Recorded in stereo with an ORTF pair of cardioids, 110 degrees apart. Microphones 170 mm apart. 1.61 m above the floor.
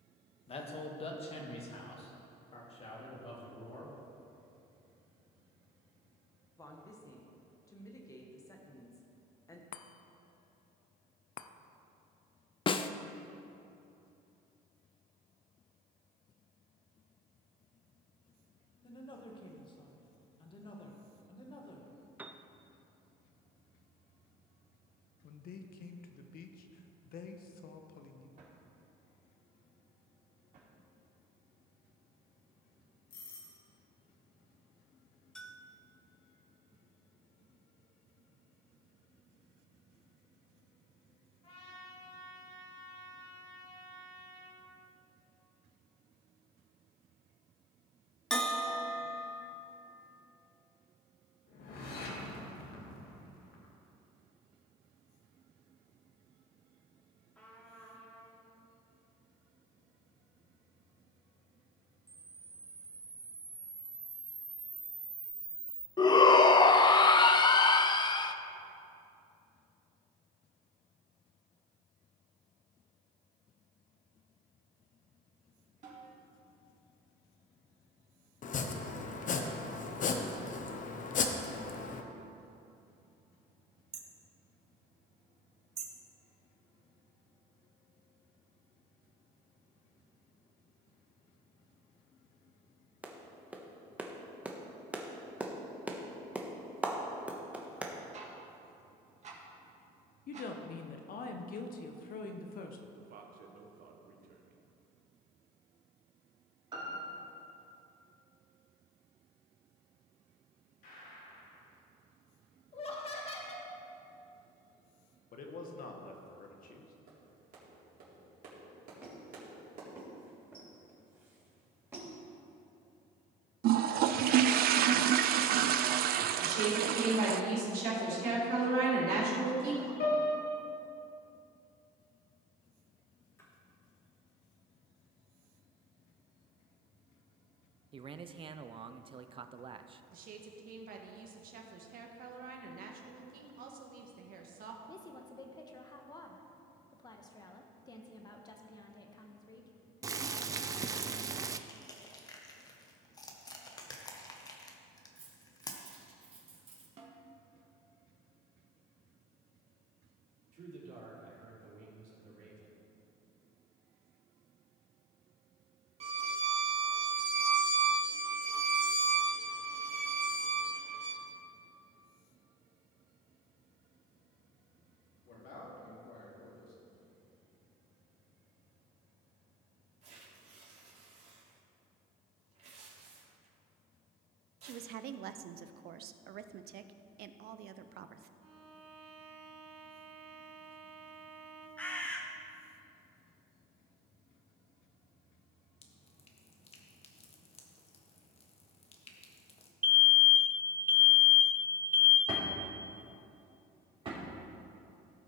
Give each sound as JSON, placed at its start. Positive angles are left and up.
{"t": 0.5, "sound": "a man speaking", "azimuth_deg": 35, "distance_m": 1.7}
{"t": 6.6, "sound": "a woman speaking", "azimuth_deg": 20, "distance_m": 1.7}
{"t": 9.7, "sound": "a chime", "azimuth_deg": 55, "distance_m": 0.6}
{"t": 12.7, "sound": "a snare drum", "azimuth_deg": 30, "distance_m": 0.5}
{"t": 18.8, "sound": "a woman speaking", "azimuth_deg": 30, "distance_m": 1.8}
{"t": 22.2, "sound": "a piano", "azimuth_deg": -10, "distance_m": 0.6}
{"t": 25.2, "sound": "a man speaking", "azimuth_deg": 65, "distance_m": 1.1}
{"t": 28.4, "sound": "a drawer", "azimuth_deg": -50, "distance_m": 3.0}
{"t": 33.1, "sound": "a doorbell", "azimuth_deg": 55, "distance_m": 2.5}
{"t": 35.4, "sound": "a bell", "azimuth_deg": 5, "distance_m": 0.8}
{"t": 41.4, "sound": "a trumpet", "azimuth_deg": 35, "distance_m": 2.5}
{"t": 48.3, "sound": "a bell", "azimuth_deg": 5, "distance_m": 1.0}
{"t": 51.5, "sound": "a whoosh", "azimuth_deg": 65, "distance_m": 1.8}
{"t": 57.4, "sound": "a trumpet", "azimuth_deg": 5, "distance_m": 3.0}
{"t": 62.1, "sound": "a camera shutter", "azimuth_deg": -20, "distance_m": 1.0}
{"t": 66.0, "sound": "a shout", "azimuth_deg": 25, "distance_m": 0.8}
{"t": 75.8, "sound": "a snare drum", "azimuth_deg": -45, "distance_m": 4.5}
{"t": 78.4, "sound": "chopping", "azimuth_deg": 50, "distance_m": 1.0}
{"t": 83.9, "sound": "hammering", "azimuth_deg": -40, "distance_m": 1.1}
{"t": 93.0, "sound": "a clap", "azimuth_deg": -10, "distance_m": 1.4}
{"t": 98.1, "sound": "ticking", "azimuth_deg": -45, "distance_m": 1.8}
{"t": 100.3, "sound": "a woman speaking", "azimuth_deg": 55, "distance_m": 1.1}
{"t": 102.9, "sound": "a man speaking", "azimuth_deg": -60, "distance_m": 1.6}
{"t": 106.7, "sound": "a piano", "azimuth_deg": -25, "distance_m": 4.0}
{"t": 110.8, "sound": "a gunshot", "azimuth_deg": 60, "distance_m": 4.0}
{"t": 112.7, "sound": "laughter", "azimuth_deg": 35, "distance_m": 1.9}
{"t": 115.3, "sound": "a man speaking", "azimuth_deg": 55, "distance_m": 1.5}
{"t": 117.1, "sound": "a clap", "azimuth_deg": -55, "distance_m": 4.0}
{"t": 119.0, "sound": "a squeak", "azimuth_deg": -15, "distance_m": 3.5}
{"t": 123.6, "sound": "a toilet flushing", "azimuth_deg": -60, "distance_m": 0.5}
{"t": 126.4, "sound": "a woman speaking", "azimuth_deg": -60, "distance_m": 4.0}
{"t": 130.0, "sound": "a piano", "azimuth_deg": 55, "distance_m": 2.0}
{"t": 133.4, "sound": "a splash", "azimuth_deg": 15, "distance_m": 3.0}
{"t": 137.9, "sound": "a man speaking", "azimuth_deg": -30, "distance_m": 0.6}
{"t": 140.1, "sound": "a woman speaking", "azimuth_deg": -60, "distance_m": 1.7}
{"t": 144.9, "sound": "a woman speaking", "azimuth_deg": 25, "distance_m": 1.3}
{"t": 150.0, "sound": "boiling", "azimuth_deg": -20, "distance_m": 0.5}
{"t": 151.7, "sound": "crushing", "azimuth_deg": 20, "distance_m": 1.4}
{"t": 155.2, "sound": "keys jangling", "azimuth_deg": -40, "distance_m": 3.5}
{"t": 157.0, "sound": "a snare drum", "azimuth_deg": -40, "distance_m": 1.6}
{"t": 160.5, "sound": "a man speaking", "azimuth_deg": -55, "distance_m": 4.0}
{"t": 166.0, "sound": "a violin", "azimuth_deg": -40, "distance_m": 1.7}
{"t": 175.2, "sound": "a man speaking", "azimuth_deg": 70, "distance_m": 3.5}
{"t": 180.0, "sound": "tearing paper", "azimuth_deg": -40, "distance_m": 2.5}
{"t": 184.6, "sound": "a woman speaking", "azimuth_deg": -65, "distance_m": 0.6}
{"t": 188.4, "sound": "a violin", "azimuth_deg": -45, "distance_m": 2.5}
{"t": 191.8, "sound": "a bird", "azimuth_deg": 10, "distance_m": 1.2}
{"t": 195.8, "sound": "dripping", "azimuth_deg": 35, "distance_m": 1.4}
{"t": 199.8, "sound": "a fire alarm", "azimuth_deg": -10, "distance_m": 1.6}
{"t": 202.3, "sound": "a drawer", "azimuth_deg": -30, "distance_m": 3.0}